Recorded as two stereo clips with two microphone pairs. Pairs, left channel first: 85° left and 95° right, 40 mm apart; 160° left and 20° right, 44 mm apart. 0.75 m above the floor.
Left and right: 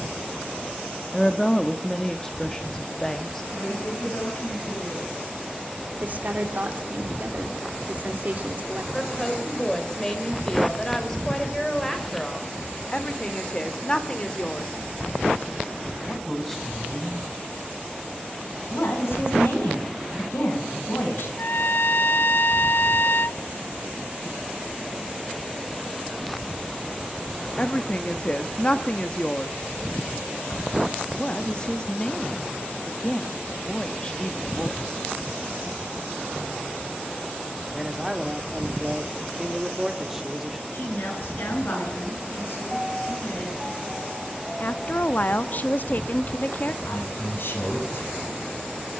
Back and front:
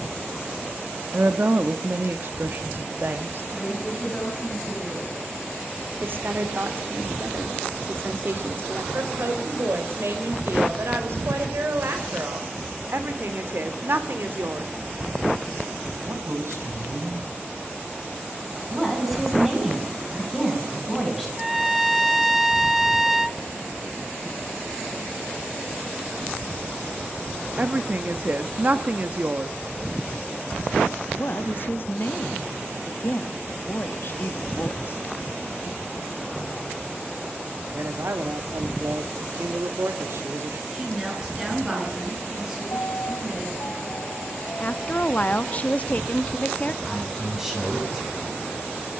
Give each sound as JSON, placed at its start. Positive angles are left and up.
{"t": 1.1, "sound": "a woman speaking", "azimuth_deg": 10, "distance_m": 1.1}
{"t": 3.5, "sound": "a woman speaking", "azimuth_deg": 60, "distance_m": 6.5}
{"t": 6.0, "sound": "a woman speaking", "azimuth_deg": -55, "distance_m": 2.0}
{"t": 8.9, "sound": "a woman speaking", "azimuth_deg": 5, "distance_m": 3.5}
{"t": 12.9, "sound": "a woman speaking", "azimuth_deg": 20, "distance_m": 2.0}
{"t": 16.0, "sound": "a man speaking", "azimuth_deg": 0, "distance_m": 4.5}
{"t": 18.7, "sound": "a woman speaking", "azimuth_deg": 65, "distance_m": 8.5}
{"t": 21.4, "sound": "a trumpet", "azimuth_deg": 65, "distance_m": 0.8}
{"t": 27.6, "sound": "a woman speaking", "azimuth_deg": 30, "distance_m": 0.9}
{"t": 31.1, "sound": "a woman speaking", "azimuth_deg": 145, "distance_m": 1.1}
{"t": 37.7, "sound": "a man speaking", "azimuth_deg": -15, "distance_m": 1.9}
{"t": 40.7, "sound": "a woman speaking", "azimuth_deg": 50, "distance_m": 9.5}
{"t": 42.7, "sound": "a piano", "azimuth_deg": 180, "distance_m": 1.6}
{"t": 44.6, "sound": "a woman speaking", "azimuth_deg": 110, "distance_m": 0.9}
{"t": 46.8, "sound": "a man speaking", "azimuth_deg": 60, "distance_m": 6.5}